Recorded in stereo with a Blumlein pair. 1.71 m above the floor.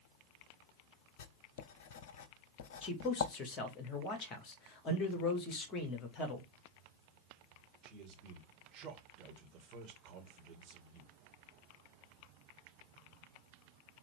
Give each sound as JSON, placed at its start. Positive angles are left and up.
{"t": 1.2, "sound": "writing", "azimuth_deg": 50, "distance_m": 0.8}
{"t": 2.8, "sound": "a man speaking", "azimuth_deg": 25, "distance_m": 2.5}
{"t": 7.8, "sound": "a man speaking", "azimuth_deg": -30, "distance_m": 2.5}